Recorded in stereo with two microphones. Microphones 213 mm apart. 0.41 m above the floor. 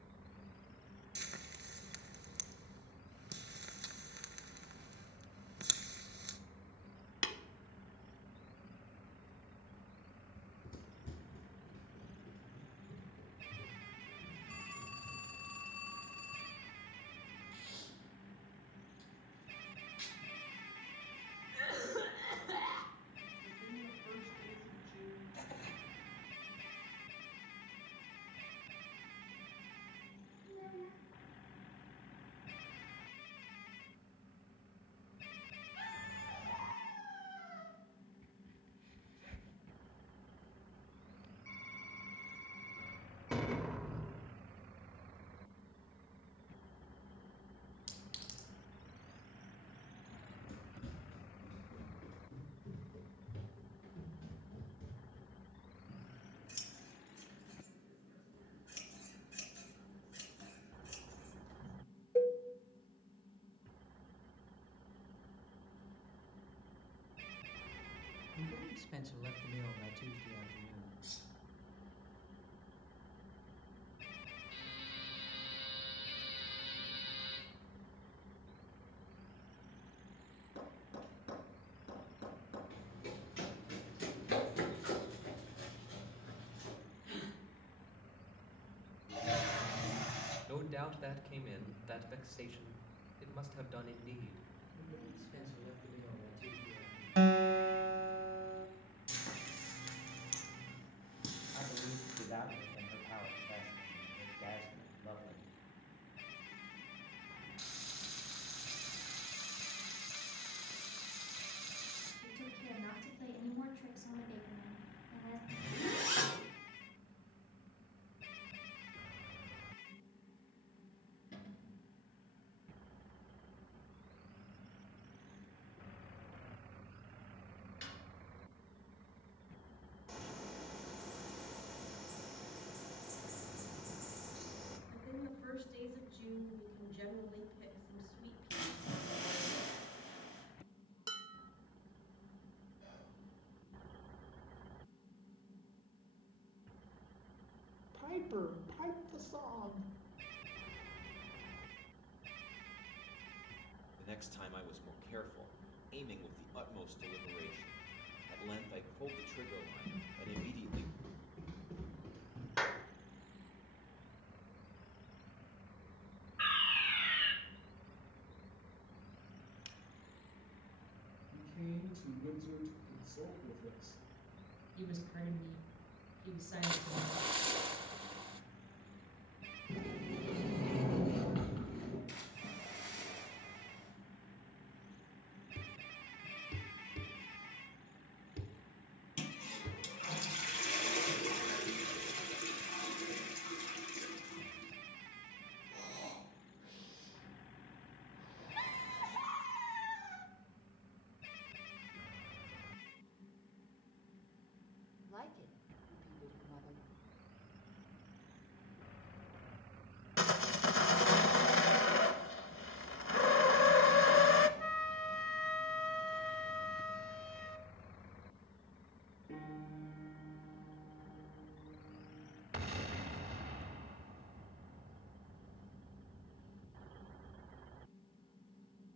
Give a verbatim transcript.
Granny Spencer left the mail that Tuesday afternoon. No doubt that came in, that vexation. It must have done indeed. When Granny Spencer left the mail that Tuesday afternoon. I believed devoutly in her power to fascinate me, her dazzling, lovely. She took care not to play any more tricks on the bakerman, and as within the first days of June, we can generally pick some sweet peas. Piper, pipe the song. The next time I was more careful, aiming with the utmost deliberation. At length I pulled the trigger line, and immediately... He came to Windsor to consult with us. He was kind to me. He was silent to me. Like it, repeated her mother.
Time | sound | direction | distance
1.1 | frying | 55° right (ahead or behind) | 0.5 m
7.2 | tapping | 65° left (ahead or behind) | 0.7 m
10.4 | running footsteps | 10° left (ahead or behind) | 0.7 m
14.5 | a phone ringing | 5° left (ahead or behind) | 1.5 m
17.5 | tape being pulled | 75° left (ahead or behind) | 6 m
21.5 | a cough | 20° right (ahead or behind) | 1.2 m
23.4 | a woman speaking | 55° left (ahead or behind) | 2.5 m
25.3 | tearing paper | 45° left (ahead or behind) | 0.6 m
30.4 | a child speaking | 80° left | 6.5 m
35.8 | laughter | 70° left (ahead or behind) | 4 m
38.2 | a crack | 45° right (ahead or behind) | 1.0 m
41.5 | typing on a keyboard | 15° left (ahead or behind) | 1.5 m
43.3 | an explosion | centre (ahead or behind) | 0.5 m
47.9 | a clink | 75° left (ahead or behind) | 2.5 m
50.1 | running footsteps | 70° left (ahead or behind) | 1.5 m
55.9 | scissors | 65° left (ahead or behind) | 3 m
62.1 | a cowbell | 10° left (ahead or behind) | 0.6 m
68.3 | a man speaking | centre (ahead or behind) | 1.1 m
71.0 | cutlery clinking | 60° left (ahead or behind) | 2 m
74.5 | a buzzer | 65° left (ahead or behind) | 3.5 m
80.5 | tapping | 55° left (ahead or behind) | 3.5 m
82.7 | running footsteps | 70° left (ahead or behind) | 6 m
87.0 | a gasp | 70° left (ahead or behind) | 5.5 m
89.1 | a toilet flushing | 55° left (ahead or behind) | 5.5 m
90.5 | a man speaking | 5° right (ahead or behind) | 1.5 m
94.8 | a man speaking | 40° left (ahead or behind) | 4.5 m
97.2 | a guitar | 70° right (ahead or behind) | 0.7 m
99.1 | frying | 75° left (ahead or behind) | 2.0 m
101.5 | a man speaking | 30° left (ahead or behind) | 1.9 m
107.6 | frying | centre (ahead or behind) | 3 m
112.2 | a woman speaking | 50° left (ahead or behind) | 3 m
115.5 | a zipper | 60° left (ahead or behind) | 1.5 m
121.3 | a cupboard door | 40° left (ahead or behind) | 2 m
127.8 | a snare drum | 75° left (ahead or behind) | 3.5 m
130.1 | a bird | centre (ahead or behind) | 1.5 m
134.9 | a woman speaking | 70° left (ahead or behind) | 3 m
138.5 | a splash | 80° left | 3.5 m
141.1 | dishes clattering | 20° right (ahead or behind) | 0.6 m
142.8 | whispering | 40° left (ahead or behind) | 5 m
147.9 | a woman speaking | 30° right (ahead or behind) | 1.1 m
154.0 | a man speaking | 35° left (ahead or behind) | 0.9 m
159.9 | running footsteps | 10° right (ahead or behind) | 0.6 m
162.6 | a clap | centre (ahead or behind) | 1.0 m
166.4 | a fire alarm | 10° left (ahead or behind) | 2.5 m
169.7 | a finger snap | 25° right (ahead or behind) | 1.0 m
171.3 | a man speaking | 40° left (ahead or behind) | 4 m
174.8 | a woman speaking | 65° left (ahead or behind) | 2.5 m
176.6 | a splash | 25° right (ahead or behind) | 0.6 m
179.7 | a sliding door | 25° left (ahead or behind) | 3 m
182.1 | a splash | 55° left (ahead or behind) | 2 m
185.6 | a thud | 60° right (ahead or behind) | 1.1 m
189.2 | a toilet flushing | 40° left (ahead or behind) | 0.8 m
195.7 | breathing | 85° left | 5 m
198.6 | laughter | 30° left (ahead or behind) | 1.1 m
205.1 | a woman speaking | 15° left (ahead or behind) | 0.9 m
210.2 | sawing | 75° left (ahead or behind) | 0.6 m
214.6 | a flute | 5° left (ahead or behind) | 0.8 m
219.3 | a piano | 75° left (ahead or behind) | 3 m
222.5 | an explosion | 45° right (ahead or behind) | 1.0 m